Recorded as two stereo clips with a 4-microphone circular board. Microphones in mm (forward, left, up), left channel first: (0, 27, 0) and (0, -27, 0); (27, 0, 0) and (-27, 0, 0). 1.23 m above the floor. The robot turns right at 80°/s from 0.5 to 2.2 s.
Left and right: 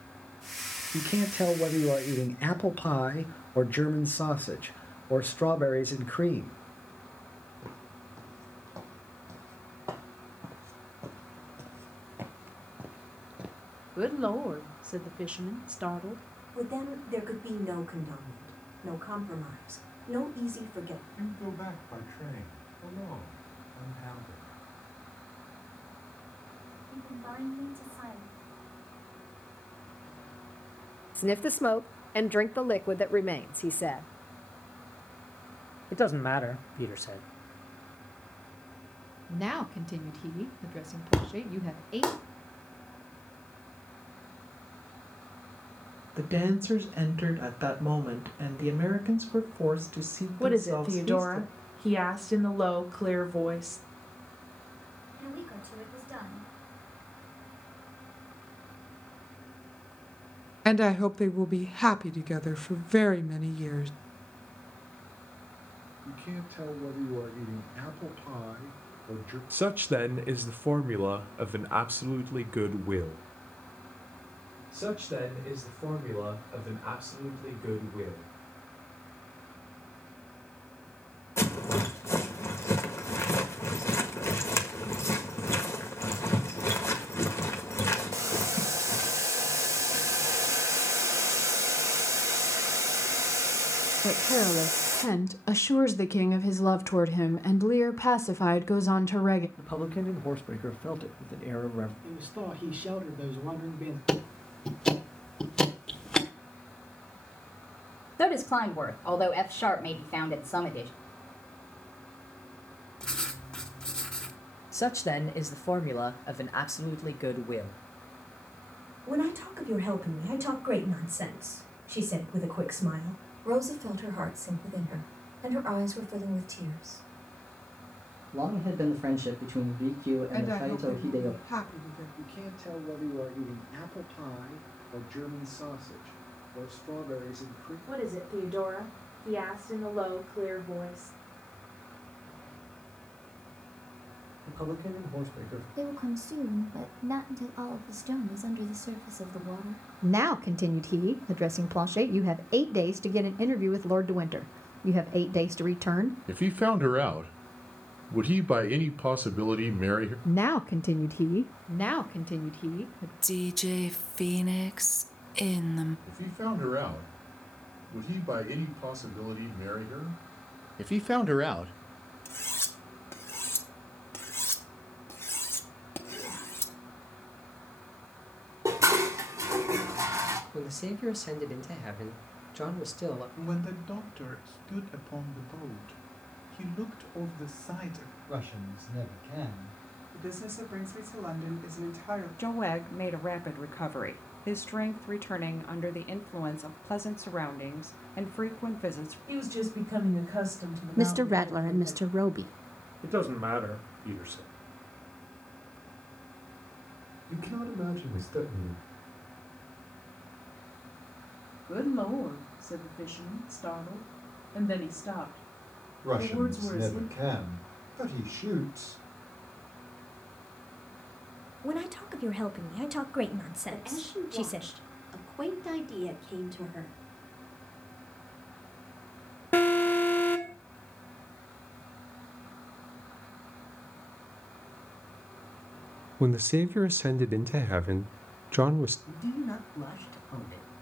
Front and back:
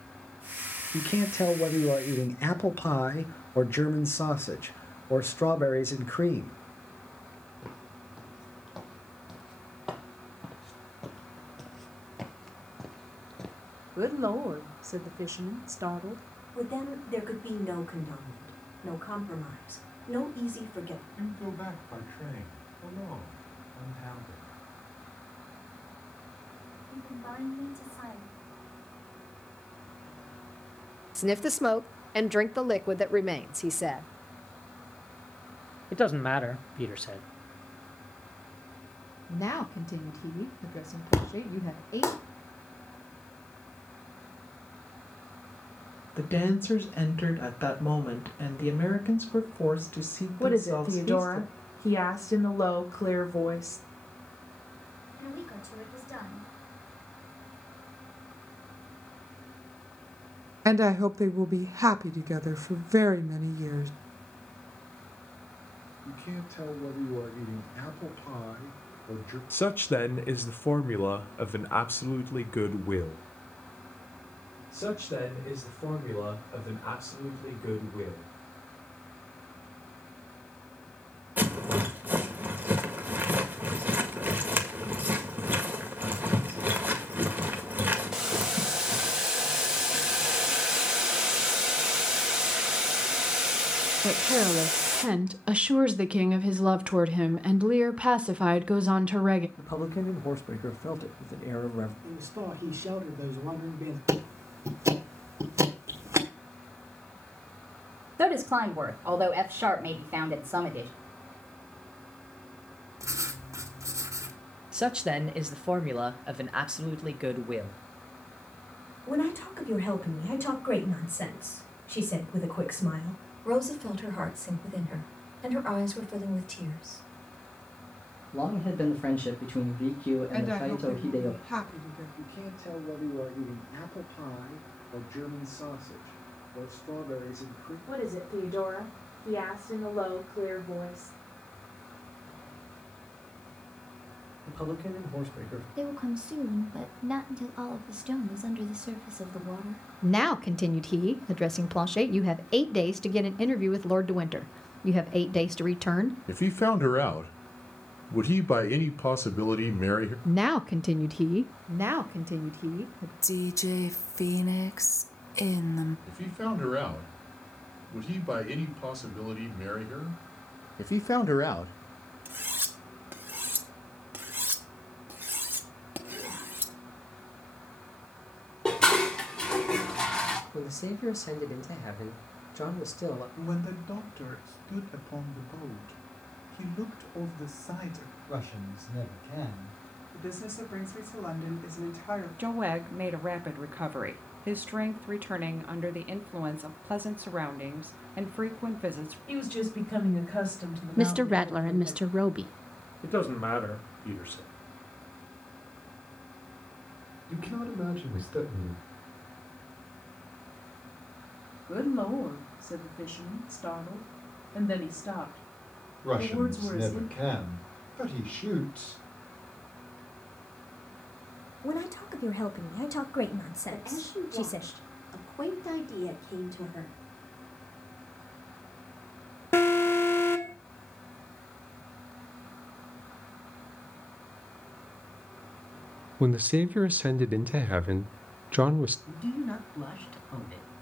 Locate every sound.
0.9 s a man speaking: 65° right, 1.2 m; by 6.5 s 40° left, 1.2 m
7.6 s footsteps: 95° right, 3.5 m; by 13.6 s 60° right, 1.2 m
14.0 s a woman speaking: 160° right, 1.4 m
16.6 s a woman speaking: 50° right, 4 m
21.2 s a man speaking: 55° left, 3 m
26.9 s a woman speaking: 40° right, 6.5 m
31.1 s a woman speaking: 100° left, 0.5 m
35.9 s a man speaking: 65° left, 0.8 m
39.3 s a woman speaking: straight ahead, 1.4 m
41.1 s an explosion: 15° left, 1.7 m
46.2 s a woman speaking: 45° right, 2 m
50.4 s a woman speaking: straight ahead, 2 m
55.2 s a woman speaking: 30° right, 5.5 m
60.6 s a woman speaking: 175° left, 0.9 m
66.0 s a man speaking: 35° right, 3 m
69.5 s a man speaking: 45° right, 0.9 m
74.7 s a man speaking: 25° right, 4 m
81.4 s a rattle: 125° left, 1.7 m
88.1 s boiling: 105° right, 2.0 m
94.0 s a woman speaking: 110° left, 0.9 m
99.6 s a man speaking: 25° left, 1.1 m
102.0 s a man speaking: 155° right, 2.0 m
104.1 s ticking: 165° left, 1.6 m
108.2 s a woman speaking: 135° left, 1.7 m
113.0 s writing: 165° left, 2.5 m
114.7 s a man speaking: 105° left, 1.3 m
119.1 s a woman speaking: 50° right, 5 m
123.5 s a woman speaking: 80° right, 4 m
128.3 s a man speaking: 65° right, 1.7 m
130.3 s a woman speaking: 75° left, 1.7 m
132.2 s a man speaking: straight ahead, 3 m
137.9 s a woman speaking: 20° right, 3.5 m
144.4 s a man speaking: 95° right, 4 m
145.8 s a woman speaking: 110° right, 2 m
150.0 s a woman speaking: 85° right, 1.0 m
156.3 s a man speaking: 35° right, 1.2 m
160.2 s a woman speaking: 95° left, 0.6 m
161.7 s a woman speaking: 150° left, 1.0 m
163.2 s a woman speaking: 5° left, 0.8 m
166.1 s a man speaking: 90° right, 3.5 m
170.8 s a man speaking: 5° right, 1.0 m
172.2 s cutlery clinking: 130° left, 1.1 m
178.7 s dishes clattering: 75° right, 1.8 m
180.5 s a man speaking: straight ahead, 2 m
183.4 s a man speaking: 15° left, 3 m
188.3 s a man speaking: 30° right, 5.5 m
190.1 s a woman speaking: 45° right, 4 m
192.4 s a woman speaking: 125° left, 1.4 m
199.3 s a woman speaking: 65° right, 6 m
201.0 s a woman speaking: 110° right, 0.9 m
203.0 s a man speaking: 50° right, 2 m
207.3 s a man speaking: 105° right, 3 m
211.7 s a woman speaking: 45° left, 3 m
216.0 s a man speaking: 70° right, 4.5 m
221.6 s a woman speaking: 5° right, 1.5 m
223.7 s a woman speaking: 5° right, 3 m
229.5 s an alarm: 40° left, 0.9 m
236.2 s a man speaking: 125° right, 0.6 m
239.1 s a man speaking: 65° left, 2.5 m